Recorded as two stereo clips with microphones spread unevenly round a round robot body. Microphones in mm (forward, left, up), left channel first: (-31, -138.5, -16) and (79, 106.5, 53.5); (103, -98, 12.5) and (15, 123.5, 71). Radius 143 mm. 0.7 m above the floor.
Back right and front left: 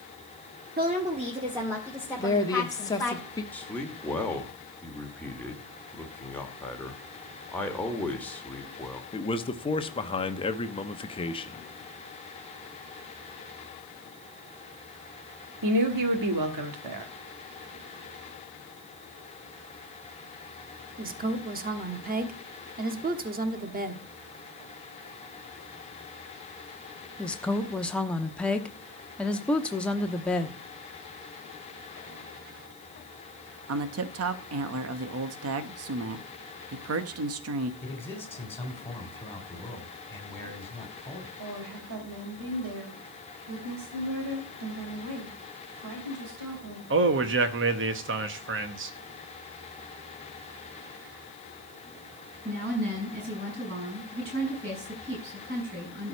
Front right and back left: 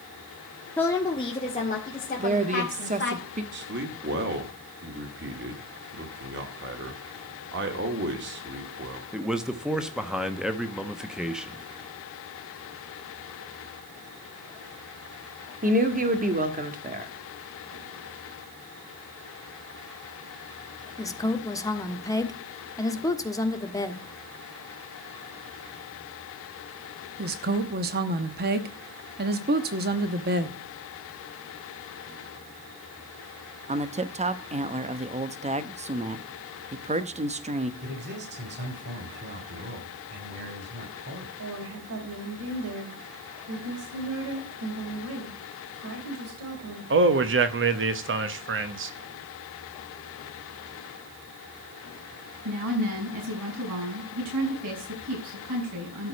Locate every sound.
0.8 s a woman speaking: 5° left, 1.5 m; by 3.2 s 30° right, 3.5 m
2.2 s a woman speaking: straight behind, 1.1 m
3.5 s a man speaking: 165° left, 1.6 m
9.1 s a man speaking: 145° right, 0.9 m
15.6 s a woman speaking: 50° left, 1.9 m
21.0 s a woman speaking: 5° left, 1.5 m
27.2 s a woman speaking: 170° left, 0.9 m
33.7 s a man speaking: 45° left, 0.9 m
37.8 s a man speaking: 170° left, 2.5 m
41.4 s a woman speaking: 85° left, 3.5 m
46.9 s a man speaking: 105° left, 1.2 m
52.5 s a woman speaking: 125° left, 6 m